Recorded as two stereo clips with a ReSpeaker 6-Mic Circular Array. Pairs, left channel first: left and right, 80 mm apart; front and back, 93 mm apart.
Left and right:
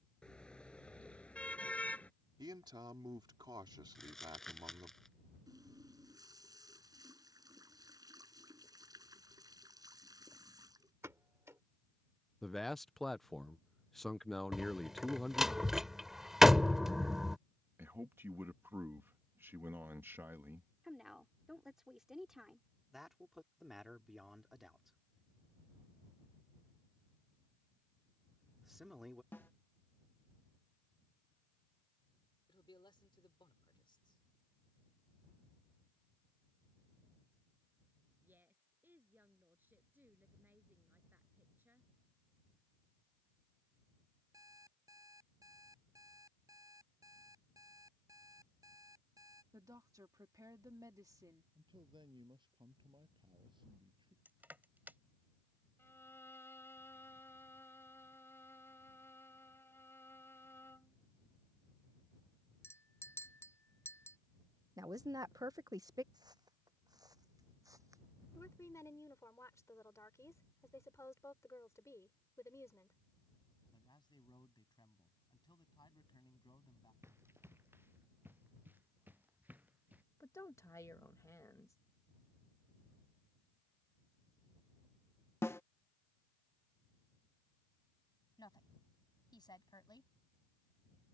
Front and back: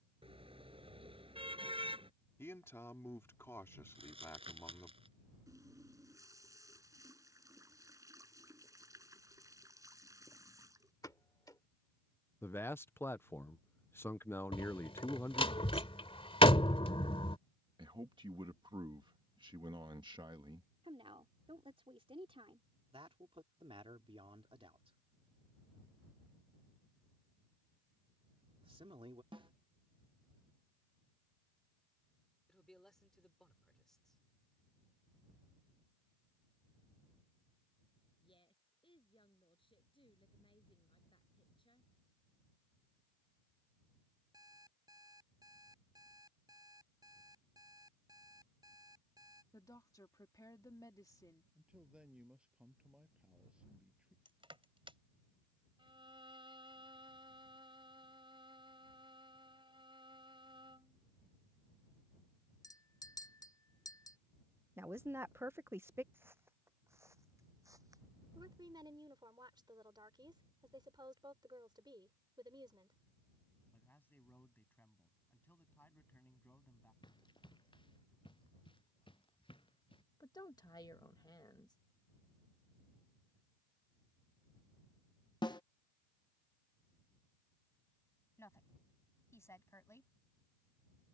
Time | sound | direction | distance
0.2 | a car horn | 170° left | ?
2.4 | a man speaking | 65° right | ?
4.0 | crumpling | 175° left | ?
5.5 | a running tap | 125° right | ?
11.0 | a pop | 40° right | ?
12.4 | a man speaking | 5° left | ?
14.5 | a door slam | 5° right | ?
17.8 | a man speaking | 150° right | ?
20.8 | a woman speaking | 175° right | ?
22.9 | a man speaking | 175° right | ?
29.3 | a snare drum | 155° left | ?
32.5 | a man speaking | 85° left | ?
38.2 | a woman speaking | 25° right | ?
44.3 | an alarm clock | 135° right | ?
49.5 | a woman speaking | 50° right | ?
51.5 | a man speaking | 100° right | ?
54.2 | crushing | 160° right | ?
55.8 | a violin | 150° left | ?
62.6 | a clink | 35° left | ?
64.8 | a woman speaking | 120° right | ?
66.1 | footsteps | 115° right | ?
68.3 | a woman speaking | 140° left | ?
73.7 | a man speaking | 70° left | ?
77.0 | running footsteps | 35° right | ?
80.2 | a woman speaking | 40° left | ?
85.4 | a snare drum | 35° left | ?
88.4 | a woman speaking | 60° left | ?